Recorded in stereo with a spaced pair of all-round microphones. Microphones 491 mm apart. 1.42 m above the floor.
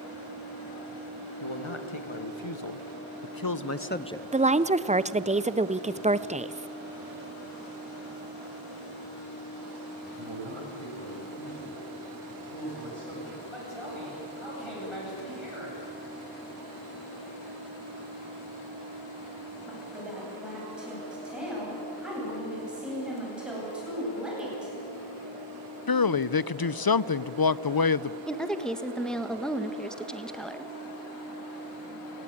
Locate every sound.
1.4 s a man speaking: 75° left (ahead or behind), 2 m; by 4.2 s 5° left (ahead or behind), 0.7 m
4.3 s a woman speaking: 15° right (ahead or behind), 0.5 m
10.2 s a man speaking: 80° right, 7.5 m
13.5 s a man speaking: 70° left (ahead or behind), 9 m
19.7 s a woman speaking: centre (ahead or behind), 9.5 m
25.9 s a man speaking: 50° left (ahead or behind), 0.5 m
28.3 s a woman speaking: centre (ahead or behind), 1.4 m